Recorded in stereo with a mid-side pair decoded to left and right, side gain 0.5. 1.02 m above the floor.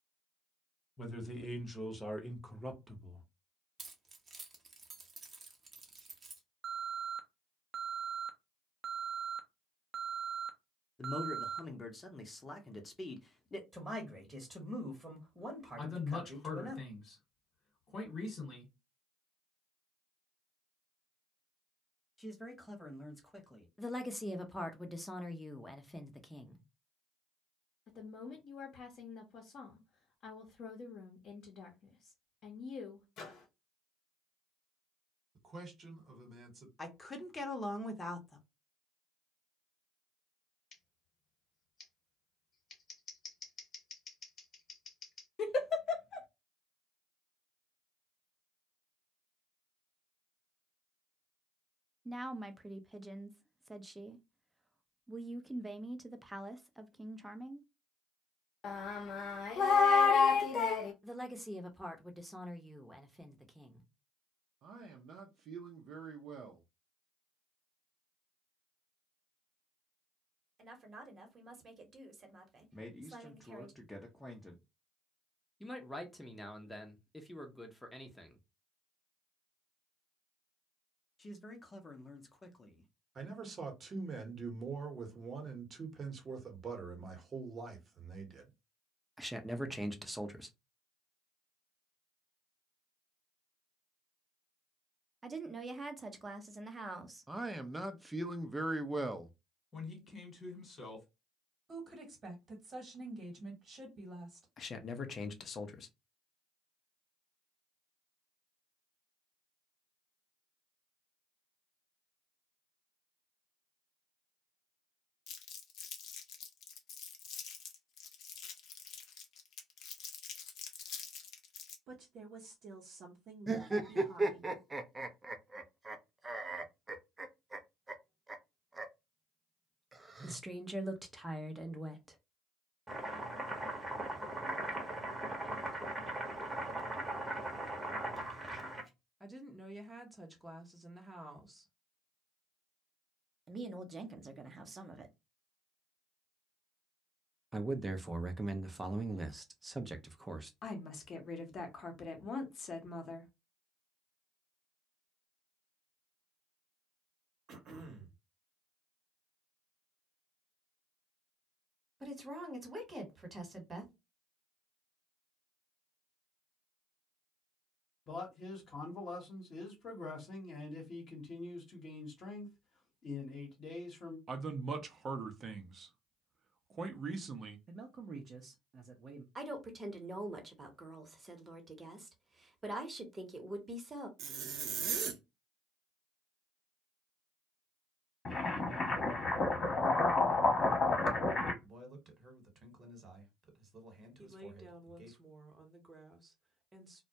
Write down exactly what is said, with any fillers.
whether the angels are incorruptible. The motor of the Hummingbird suddenly slackened its speed. It, to migrate is to move from one part I've of the country to another. I've done much harder things. Quite recently. She is very clever and learns quickly. The legacy of a part would dishonor you and offend the king. At the moment you are passing the Poisson, I will throw the room into darkness. And you... The question of emancipation. I couldn't get along without them. Now, my pretty pigeons, said she, will you convey me to the palace of King Charming? The legacy of a part would dishonor you and offend the king. I am not feeling very well. Enough or not enough, we must make it do, said Matvey. Made Eastern tour to get acquainted. You might write to me now and then, if you are good for anything. She is very clever and learns quickly. I never saw two men do more with one and two pence worth of butter in my whole life than they did. I shan't never change to soldiers. I didn't know you had such glasses in the house. I am not feeling very well. When he came to himself, who could expect that such an engagement should be last? I shan't never change to soldiers. But there was still something more behind. The stranger looked tired and wet. I didn't know you had such glasses in the house. Me and old Jenkins are going to have some of it. I would therefore recommend the following list, subject of course. I must get rid of that carpet at once, said Mother. But it's wrong, it's wicked, protested Beth. But his convalescence is progressing, and if he continues to gain strength, in eight days from... I've done much harder things. Quite recently... At Melcombe Regis, as at Weymouth... I don't pretend to know much about girls, said Lord de Guest, but I should think it would be so. The boy looked at her with a twinkle in his eye, put his little hand to he his forehead. He lay down once gave... more on the grass, and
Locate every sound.
1.0 s a man speaking: 35° left, 1.1 m; by 3.2 s 40° right, 0.9 m
3.8 s keys jangling: 30° right, 0.8 m
6.6 s an alarm: 40° right, 0.6 m
11.0 s a man speaking: 25° left, 0.8 m
13.7 s a man speaking: 15° right, 1.0 m
15.8 s a man speaking: 50° left, 1.2 m
22.2 s a man speaking: 10° left, 1.0 m
23.8 s a woman speaking: 10° left, 0.7 m
27.9 s a woman speaking: 55° left, 0.8 m
33.2 s a microwave: 65° left, 0.6 m
35.4 s a man speaking: 45° right, 1.2 m
36.8 s a woman speaking: 20° left, 0.8 m
40.7 s scissors: 50° left, 1.1 m
45.4 s a giggle: 55° left, 0.6 m
52.0 s a woman speaking: 10° right, 0.6 m
58.6 s singing: 55° left, 0.5 m
61.0 s a woman speaking: straight ahead, 0.8 m
64.6 s a man speaking: 65° right, 0.6 m
70.6 s a woman speaking: 40° right, 1.0 m
72.7 s a man speaking: 10° left, 0.6 m
75.6 s a man speaking: 10° left, 0.7 m
81.2 s a man speaking: 30° left, 0.7 m
83.2 s a man speaking: 40° right, 1.0 m
89.2 s a man speaking: 5° right, 0.6 m
95.2 s a woman speaking: 25° right, 0.7 m
97.3 s a man speaking: 10° right, 0.5 m
99.7 s a man speaking: 35° left, 1.2 m
101.7 s a woman speaking: 40° right, 1.2 m
104.6 s a man speaking: 45° left, 0.6 m
115.3 s crumpling: 70° left, 0.6 m
121.9 s a woman speaking: 65° right, 0.7 m
123.5 s laughter: 20° right, 0.5 m
130.2 s a woman speaking: 10° right, 0.6 m
132.9 s chopping: 15° right, 0.9 m
139.2 s a woman speaking: 5° right, 0.7 m
143.5 s a woman speaking: 30° right, 0.7 m
147.5 s a man speaking: 15° right, 0.6 m
150.6 s a woman speaking: 50° left, 0.8 m
157.5 s throat clearing: 55° right, 0.9 m
162.0 s a woman speaking: 30° right, 1.2 m
168.1 s a man speaking: 55° left, 0.9 m
174.3 s a man speaking: 40° right, 0.6 m
177.7 s a man speaking: 45° right, 0.6 m
179.3 s a woman speaking: 25° right, 0.9 m
184.2 s a zipper: 65° right, 0.6 m
188.2 s boiling: 40° left, 1.2 m
191.6 s a man speaking: 45° right, 1.2 m
194.2 s a woman speaking: 25° right, 0.9 m